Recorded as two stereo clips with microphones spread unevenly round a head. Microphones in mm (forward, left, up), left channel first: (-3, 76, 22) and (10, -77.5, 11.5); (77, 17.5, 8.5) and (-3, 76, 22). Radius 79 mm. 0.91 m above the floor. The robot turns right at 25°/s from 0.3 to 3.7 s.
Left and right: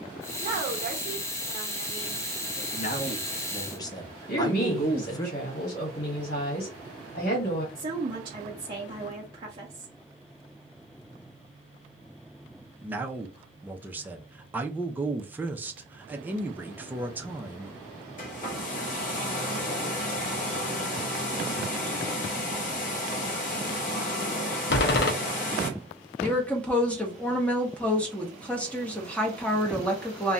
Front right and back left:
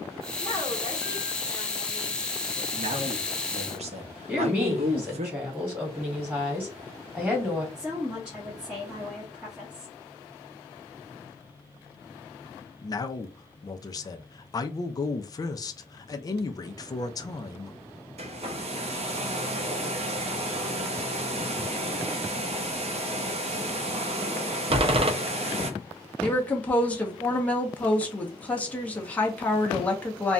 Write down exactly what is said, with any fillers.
No, that's now I understand. Dear me, said Travels, opening his eyes. I had no... So much, I would say, by way of preface. Now, Walter said, I will go first, at any rate for a time. They were composed of ornamental posts with clusters of high-powered electric lights.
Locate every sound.
0.4 s a woman speaking: 90° right, 1.2 m; by 2.6 s 30° right, 1.2 m
2.7 s a man speaking: 140° left, 0.7 m; by 5.3 s 160° left, 0.7 m
4.3 s a woman speaking: 65° left, 1.5 m
7.8 s a woman speaking: 125° right, 0.8 m
12.8 s a man speaking: 15° right, 0.6 m
18.2 s a hair dryer: 135° left, 0.8 m
24.7 s a door slam: 115° left, 0.6 m
26.2 s a woman speaking: 15° left, 1.0 m